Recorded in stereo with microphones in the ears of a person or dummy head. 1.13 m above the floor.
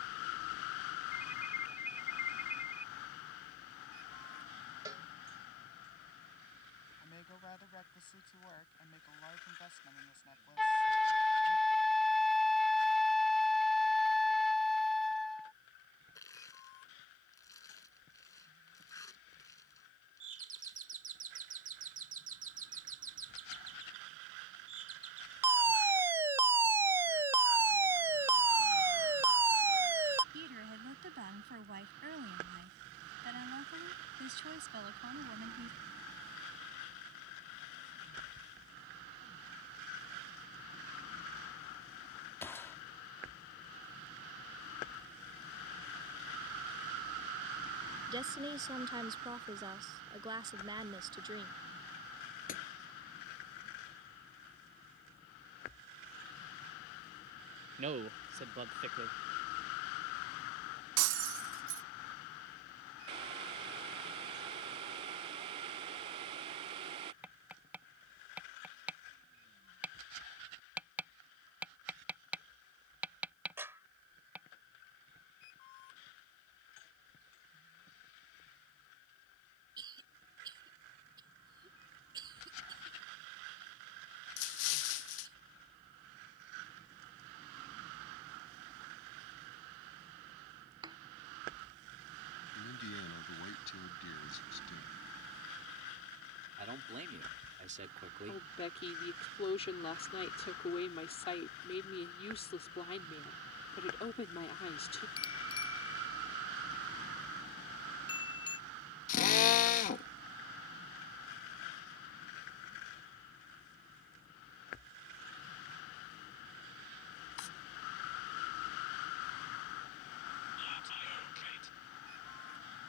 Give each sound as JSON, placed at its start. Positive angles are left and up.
{"t": 1.1, "sound": "an alarm", "side_deg": 35}
{"t": 4.8, "sound": "a cowbell", "side_deg": -20}
{"t": 7.0, "sound": "a woman speaking", "side_deg": 25}
{"t": 10.6, "sound": "a flute", "side_deg": 0}
{"t": 16.1, "sound": "crushing", "side_deg": 15}
{"t": 20.2, "sound": "a doorbell", "side_deg": -40}
{"t": 25.4, "sound": "a fire alarm", "side_deg": -10}
{"t": 30.3, "sound": "a woman speaking", "side_deg": -50}
{"t": 42.4, "sound": "a gunshot", "side_deg": 10}
{"t": 48.1, "sound": "a woman speaking", "side_deg": -20}
{"t": 52.5, "sound": "a door slam", "side_deg": 40}
{"t": 57.8, "sound": "a man speaking", "side_deg": -35}
{"t": 61.0, "sound": "breaking glass", "side_deg": -70}
{"t": 63.1, "sound": "boiling", "side_deg": -20}
{"t": 67.2, "sound": "tapping", "side_deg": -10}
{"t": 73.6, "sound": "a clap", "side_deg": -10}
{"t": 79.8, "sound": "a cough", "side_deg": -20}
{"t": 84.4, "sound": "an explosion", "side_deg": 75}
{"t": 90.8, "sound": "a thud", "side_deg": -20}
{"t": 92.5, "sound": "a man speaking", "side_deg": 70}
{"t": 96.6, "sound": "a man speaking", "side_deg": -35}
{"t": 98.3, "sound": "a woman speaking", "side_deg": 30}
{"t": 105.2, "sound": "a bicycle bell", "side_deg": 30}
{"t": 109.1, "sound": "a drill", "side_deg": 45}
{"t": 117.4, "sound": "a drawer", "side_deg": 75}
{"t": 120.6, "sound": "whispering", "side_deg": 40}